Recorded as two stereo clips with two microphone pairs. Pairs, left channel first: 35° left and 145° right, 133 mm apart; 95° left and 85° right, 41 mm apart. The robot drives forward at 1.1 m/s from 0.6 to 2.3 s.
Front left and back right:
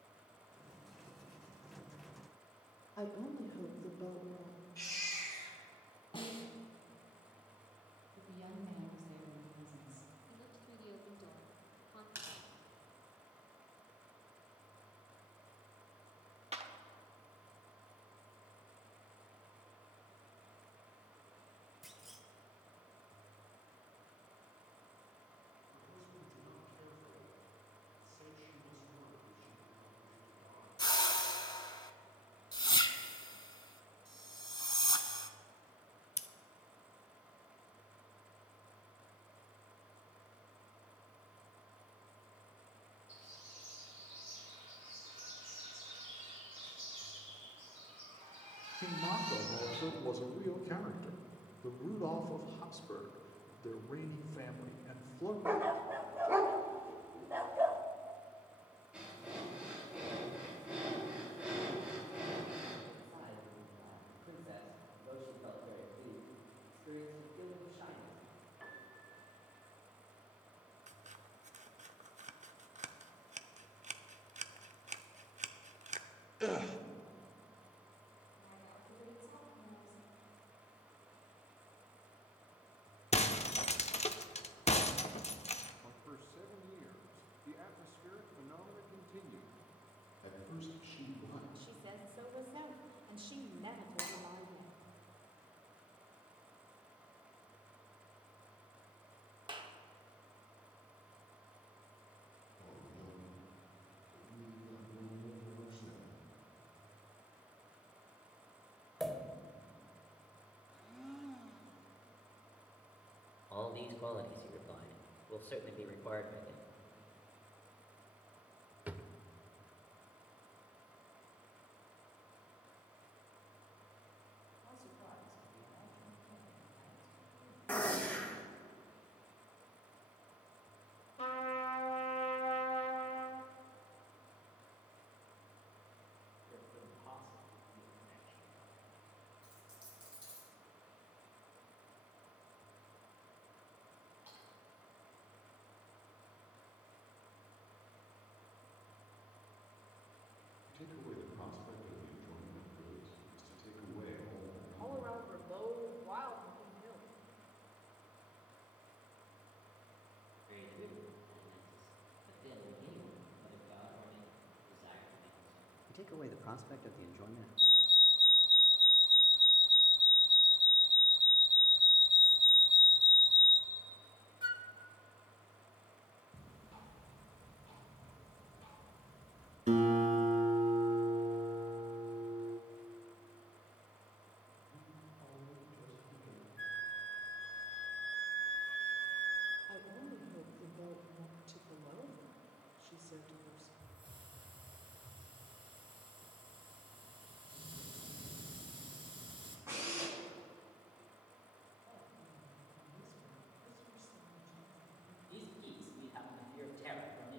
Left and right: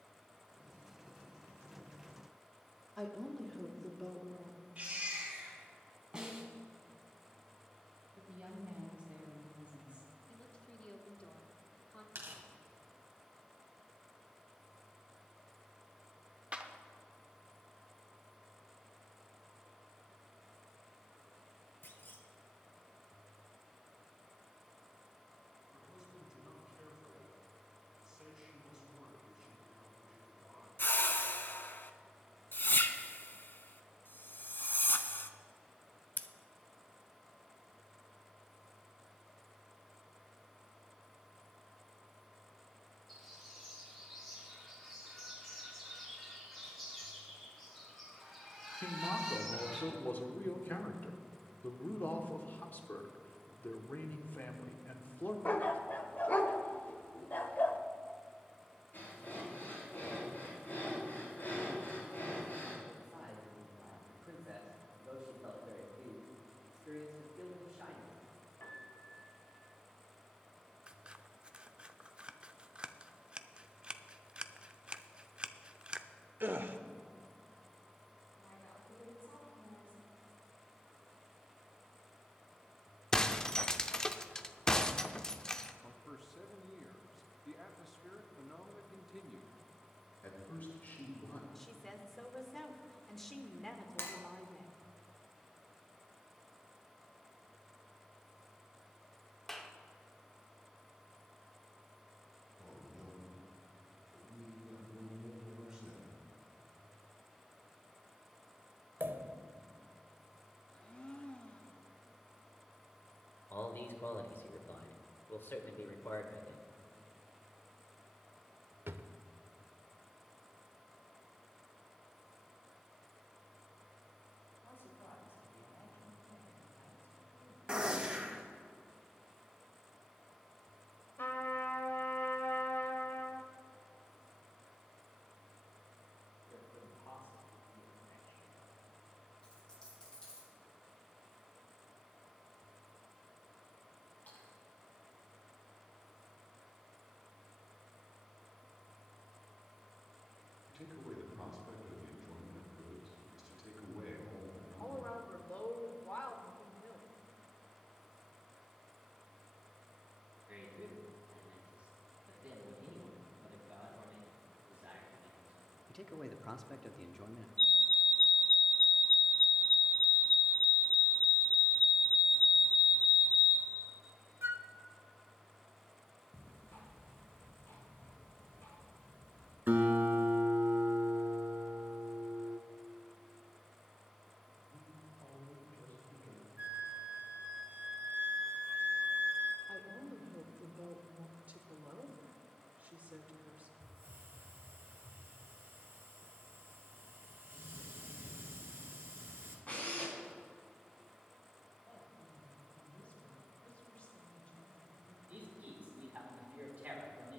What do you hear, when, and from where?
3.0 s a woman speaking: 15° left, 1.3 m
4.8 s a baby crying: 30° right, 4.5 m
6.1 s a snare drum: 15° right, 1.6 m
8.2 s a woman speaking: 140° right, 3 m
10.3 s a woman speaking: 50° left, 1.4 m
12.2 s tearing paper: 75° right, 2 m
16.5 s a clap: 135° right, 0.9 m
21.8 s a clunk: 125° left, 1.0 m
25.7 s a man speaking: 165° right, 5 m
30.8 s a whoosh: 85° left, 0.7 m
36.2 s scissors: 55° left, 0.5 m
43.1 s a bird: 175° right, 5 m
48.8 s a man speaking: 90° left, 1.2 m
55.5 s a dog barking: 145° left, 0.9 m
58.9 s breathing: 135° left, 5 m
62.9 s a man speaking: 150° right, 2 m
68.6 s a piano: 125° left, 2.5 m
70.9 s scissors: 145° right, 0.5 m
76.4 s a gasp: 60° right, 0.7 m
78.4 s a woman speaking: 65° left, 3.5 m
83.1 s breaking glass: 25° left, 0.6 m
85.8 s a man speaking: 165° right, 0.8 m
90.2 s a man speaking: 60° left, 2.5 m
91.5 s a woman speaking: straight behind, 1.4 m
94.0 s breaking glass: 110° left, 1.6 m
99.5 s a clap: straight behind, 1.1 m
102.6 s a man speaking: 10° right, 4 m
109.0 s a pop: 55° right, 0.7 m
110.7 s a blender: 130° left, 0.7 m
113.5 s a man speaking: 110° left, 1.3 m
118.9 s a drawer: 65° right, 0.5 m
124.6 s a man speaking: 100° left, 3.5 m
127.7 s a gunshot: 35° right, 1.6 m
131.2 s a trumpet: 70° left, 1.0 m
136.5 s a man speaking: 115° left, 4 m
139.4 s a dropped coin: 165° left, 5 m
144.2 s a splash: 140° left, 4 m
150.7 s a man speaking: straight ahead, 3 m
154.8 s a woman speaking: 145° left, 1.4 m
160.5 s a man speaking: 135° right, 3 m
165.9 s a man speaking: 25° left, 0.6 m
167.6 s a fire alarm: 45° left, 2.5 m
174.4 s a flute: 90° right, 0.6 m
176.3 s ticking: 75° left, 4 m
179.7 s a guitar: 120° right, 1.4 m
184.6 s a man speaking: 55° left, 3 m
186.6 s a flute: 35° right, 4.5 m
189.7 s a woman speaking: 125° right, 1.5 m
193.8 s a hiss: 95° right, 2 m
199.7 s a drill: 145° left, 5 m
201.8 s a woman speaking: 150° left, 3 m
205.3 s a man speaking: 35° right, 4.5 m